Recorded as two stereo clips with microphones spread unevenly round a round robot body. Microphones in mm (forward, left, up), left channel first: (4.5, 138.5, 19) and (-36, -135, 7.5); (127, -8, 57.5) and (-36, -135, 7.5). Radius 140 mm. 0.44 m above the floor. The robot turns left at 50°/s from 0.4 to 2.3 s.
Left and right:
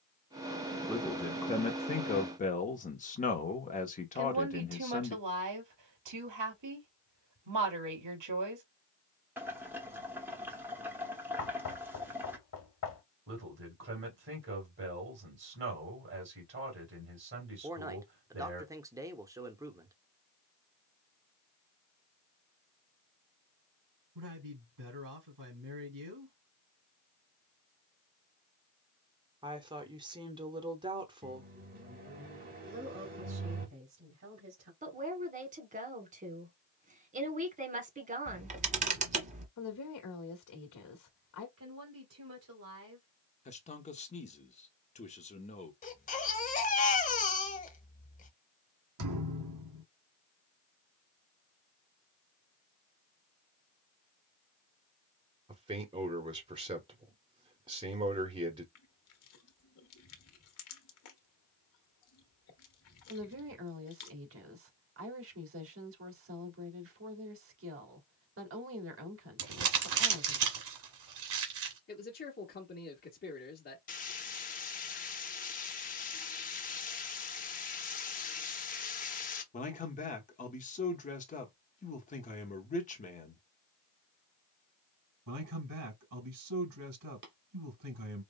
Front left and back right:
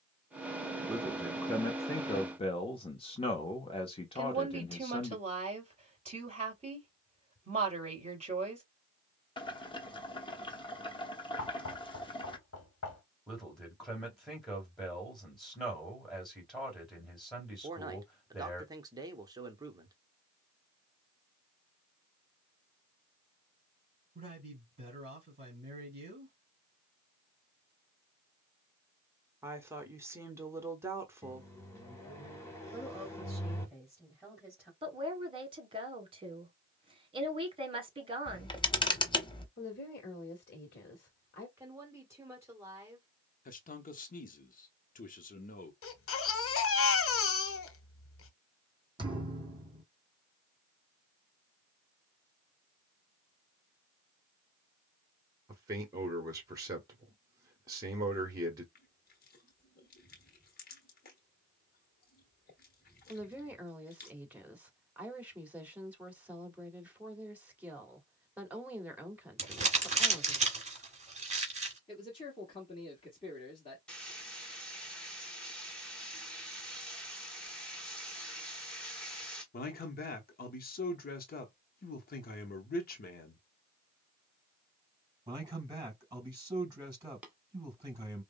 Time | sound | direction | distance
0.9 | a man speaking | 170° left | 0.8 m
4.2 | a woman speaking | 90° right | 3.5 m
9.4 | boiling | 30° right | 1.1 m
11.4 | knocking | 65° left | 1.3 m
13.3 | a man speaking | 60° right | 2.5 m
17.6 | a man speaking | 165° right | 0.8 m
24.1 | a man speaking | 85° right | 2.5 m
29.4 | a woman speaking | 140° right | 1.1 m
31.2 | a microwave | 45° right | 1.9 m
32.7 | a woman speaking | 65° right | 3 m
34.8 | a woman speaking | 135° right | 1.5 m
38.3 | a camera shutter | 30° right | 0.9 m
39.6 | a woman speaking | 85° left | 1.2 m
41.6 | a woman speaking | 75° right | 2 m
43.5 | a man speaking | 50° left | 0.9 m
45.8 | a baby crying | 15° left | 0.9 m
49.0 | a thud | 70° right | 1.7 m
55.5 | a man speaking | 150° right | 1.0 m
58.8 | crushing | 90° left | 1.3 m
63.1 | a woman speaking | 70° right | 1.9 m
69.4 | crumpling | 85° right | 1.9 m
71.9 | a man speaking | 110° left | 1.3 m
73.9 | frying | 135° left | 0.9 m
79.5 | a man speaking | 50° left | 1.0 m
85.3 | a man speaking | 75° right | 3.5 m
87.2 | tapping | 75° right | 1.8 m